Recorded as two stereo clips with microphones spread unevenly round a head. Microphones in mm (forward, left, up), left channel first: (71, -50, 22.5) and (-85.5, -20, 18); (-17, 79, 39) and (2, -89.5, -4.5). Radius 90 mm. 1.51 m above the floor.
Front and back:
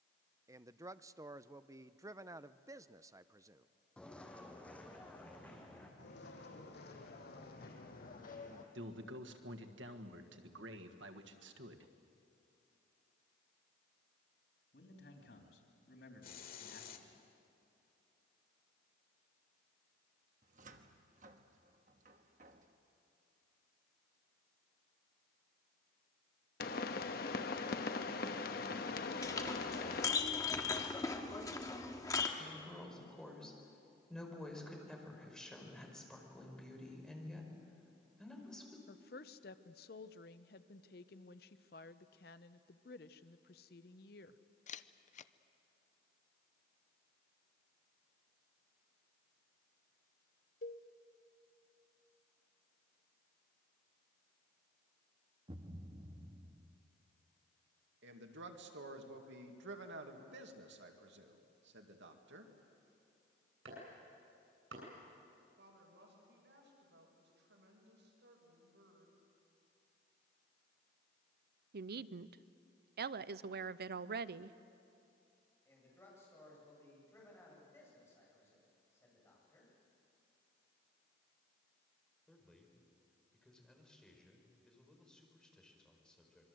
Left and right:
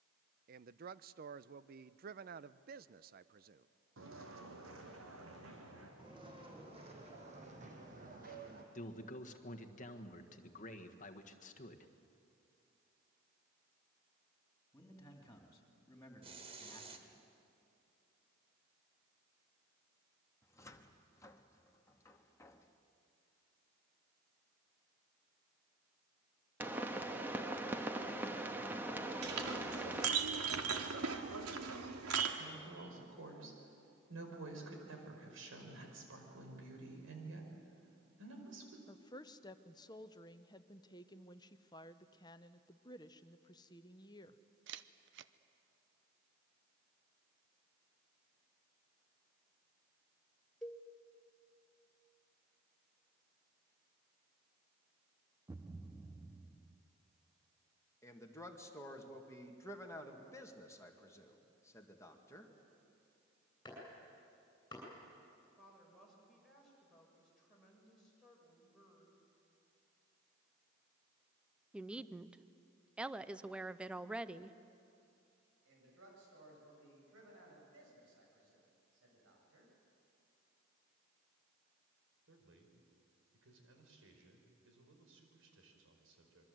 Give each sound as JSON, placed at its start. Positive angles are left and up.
{"t": 0.5, "sound": "a man speaking", "azimuth_deg": -125, "distance_m": 0.6}
{"t": 4.0, "sound": "footsteps", "azimuth_deg": -95, "distance_m": 2.5}
{"t": 6.0, "sound": "footsteps", "azimuth_deg": -15, "distance_m": 4.0}
{"t": 8.8, "sound": "a man speaking", "azimuth_deg": 145, "distance_m": 1.5}
{"t": 14.7, "sound": "a man speaking", "azimuth_deg": 25, "distance_m": 3.0}
{"t": 16.2, "sound": "a hiss", "azimuth_deg": -20, "distance_m": 1.7}
{"t": 20.4, "sound": "a cupboard door", "azimuth_deg": 145, "distance_m": 1.0}
{"t": 26.6, "sound": "a pop", "azimuth_deg": 5, "distance_m": 1.1}
{"t": 29.2, "sound": "a clink", "azimuth_deg": -80, "distance_m": 2.0}
{"t": 32.4, "sound": "a woman speaking", "azimuth_deg": -95, "distance_m": 5.0}
{"t": 38.9, "sound": "a woman speaking", "azimuth_deg": 30, "distance_m": 0.8}
{"t": 44.7, "sound": "a camera shutter", "azimuth_deg": -55, "distance_m": 0.7}
{"t": 50.6, "sound": "a cowbell", "azimuth_deg": 15, "distance_m": 2.0}
{"t": 55.5, "sound": "a thud", "azimuth_deg": -175, "distance_m": 0.9}
{"t": 58.0, "sound": "a man speaking", "azimuth_deg": 170, "distance_m": 2.0}
{"t": 63.6, "sound": "chopping", "azimuth_deg": 165, "distance_m": 8.5}
{"t": 65.6, "sound": "a woman speaking", "azimuth_deg": 180, "distance_m": 6.5}
{"t": 71.7, "sound": "a woman speaking", "azimuth_deg": -165, "distance_m": 0.6}
{"t": 75.7, "sound": "a man speaking", "azimuth_deg": -85, "distance_m": 9.0}
{"t": 82.3, "sound": "a man speaking", "azimuth_deg": -95, "distance_m": 5.0}